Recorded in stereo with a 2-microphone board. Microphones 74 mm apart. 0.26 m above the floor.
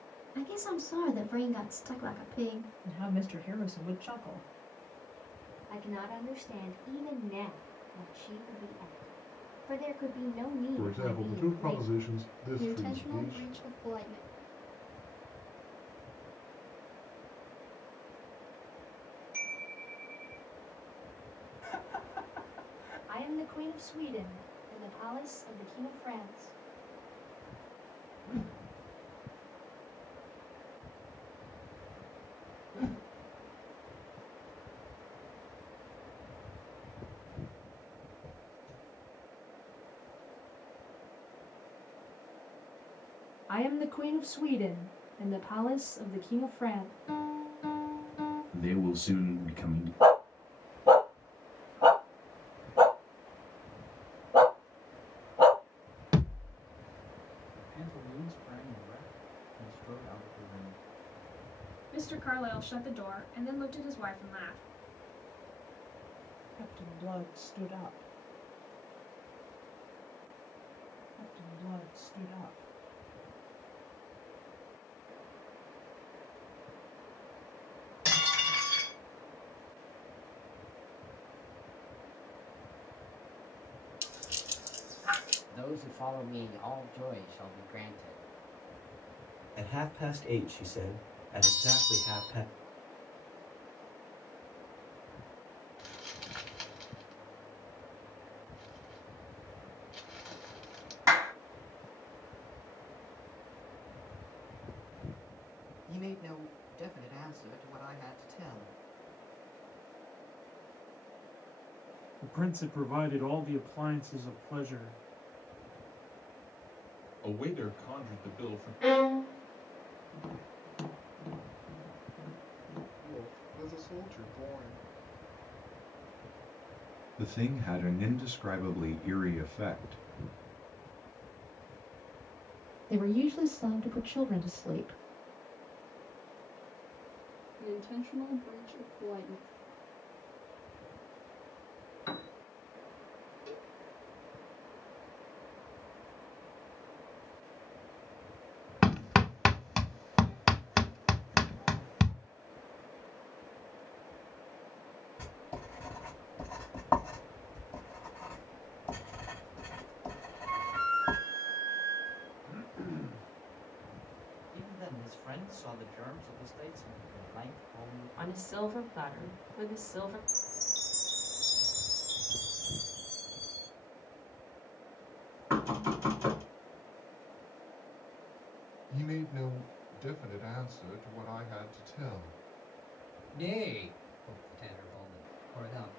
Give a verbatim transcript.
I guess I'm sorry that Brain got stuck like a pig. And how Mister Harrison would chuckle. I cannot understand even now why she would be angry, for there could be no need. For example, the two propositions, this free speech. The intentional breach of politeness. I am the Queen of Sweden, in the palace of the King of France. I am the Queen of Sweden, in the palace of the King of France. They will soon be coming. Mister Carlyle shut the door and then looked at his wife and laughed. Captain Blood stood up. Captain Blood stood up. Those who follow me, all joy shall be granted. At half past eight, she said. At exactly half past... He made no definite answer to what I had to tell. The prince had provided all the appliances of pleasure. A waiter conjured the bill from... Wolf was a soldier born. The thing had an indescribably eerie effect. They were usually sung to put children to sleep. An intentional breach of politeness. Even then, his friend saw the germs of the statesman in the lank, homely... On a silver platter, with a silver... He made no definite answer to what I had to tell. Nay, quoth the tanner boldly, or without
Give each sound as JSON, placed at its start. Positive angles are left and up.
{"t": 0.3, "sound": "a woman speaking", "side_deg": 30, "distance_m": 1.2}
{"t": 2.8, "sound": "a woman speaking", "side_deg": -20, "distance_m": 1.1}
{"t": 5.7, "sound": "a woman speaking", "side_deg": -5, "distance_m": 1.8}
{"t": 10.8, "sound": "a man speaking", "side_deg": 35, "distance_m": 1.3}
{"t": 12.6, "sound": "a woman speaking", "side_deg": 10, "distance_m": 1.0}
{"t": 19.3, "sound": "a chime", "side_deg": -30, "distance_m": 1.8}
{"t": 21.6, "sound": "laughter", "side_deg": 25, "distance_m": 0.9}
{"t": 23.1, "sound": "a woman speaking", "side_deg": -40, "distance_m": 1.7}
{"t": 28.3, "sound": "a whoosh", "side_deg": 20, "distance_m": 1.6}
{"t": 32.7, "sound": "a whoosh", "side_deg": 5, "distance_m": 1.1}
{"t": 38.2, "sound": "a squeak", "side_deg": -10, "distance_m": 1.2}
{"t": 43.5, "sound": "a woman speaking", "side_deg": 25, "distance_m": 1.1}
{"t": 47.1, "sound": "a piano", "side_deg": 65, "distance_m": 1.1}
{"t": 48.5, "sound": "a man speaking", "side_deg": 20, "distance_m": 0.9}
{"t": 50.0, "sound": "a dog barking", "side_deg": -75, "distance_m": 1.3}
{"t": 56.1, "sound": "a thud", "side_deg": -80, "distance_m": 1.2}
{"t": 57.6, "sound": "a man speaking", "side_deg": -5, "distance_m": 1.0}
{"t": 61.9, "sound": "a woman speaking", "side_deg": 10, "distance_m": 1.4}
{"t": 66.6, "sound": "a woman speaking", "side_deg": 15, "distance_m": 1.1}
{"t": 71.2, "sound": "a woman speaking", "side_deg": 30, "distance_m": 1.6}
{"t": 78.0, "sound": "dishes clattering", "side_deg": -30, "distance_m": 1.2}
{"t": 84.0, "sound": "a rattle", "side_deg": -35, "distance_m": 0.7}
{"t": 85.5, "sound": "a man speaking", "side_deg": 20, "distance_m": 1.2}
{"t": 89.6, "sound": "a man speaking", "side_deg": -30, "distance_m": 1.7}
{"t": 91.4, "sound": "a bell", "side_deg": -50, "distance_m": 1.6}
{"t": 95.8, "sound": "crumpling", "side_deg": -5, "distance_m": 1.0}
{"t": 101.1, "sound": "a clap", "side_deg": -50, "distance_m": 1.7}
{"t": 105.9, "sound": "a man speaking", "side_deg": -20, "distance_m": 1.5}
{"t": 112.2, "sound": "a man speaking", "side_deg": -25, "distance_m": 1.2}
{"t": 117.2, "sound": "a man speaking", "side_deg": 20, "distance_m": 0.9}
{"t": 118.8, "sound": "a violin", "side_deg": 5, "distance_m": 0.5}
{"t": 120.1, "sound": "tapping", "side_deg": 10, "distance_m": 0.6}
{"t": 123.0, "sound": "a woman speaking", "side_deg": 5, "distance_m": 1.1}
{"t": 127.2, "sound": "a man speaking", "side_deg": -25, "distance_m": 1.3}
{"t": 132.9, "sound": "a woman speaking", "side_deg": -15, "distance_m": 1.1}
{"t": 137.6, "sound": "a woman speaking", "side_deg": -25, "distance_m": 1.1}
{"t": 142.1, "sound": "a piano", "side_deg": 50, "distance_m": 0.5}
{"t": 143.5, "sound": "a cowbell", "side_deg": -35, "distance_m": 0.9}
{"t": 148.8, "sound": "hammering", "side_deg": 5, "distance_m": 0.5}
{"t": 155.2, "sound": "writing", "side_deg": 20, "distance_m": 1.6}
{"t": 160.4, "sound": "a flute", "side_deg": 10, "distance_m": 1.0}
{"t": 162.4, "sound": "throat clearing", "side_deg": -30, "distance_m": 1.8}
{"t": 164.5, "sound": "a man speaking", "side_deg": -35, "distance_m": 1.9}
{"t": 168.2, "sound": "a woman speaking", "side_deg": -35, "distance_m": 1.4}
{"t": 170.3, "sound": "a chime", "side_deg": -40, "distance_m": 0.9}
{"t": 175.5, "sound": "knocking", "side_deg": -40, "distance_m": 1.6}
{"t": 178.9, "sound": "a man speaking", "side_deg": -15, "distance_m": 1.8}
{"t": 183.3, "sound": "a man speaking", "side_deg": -10, "distance_m": 1.6}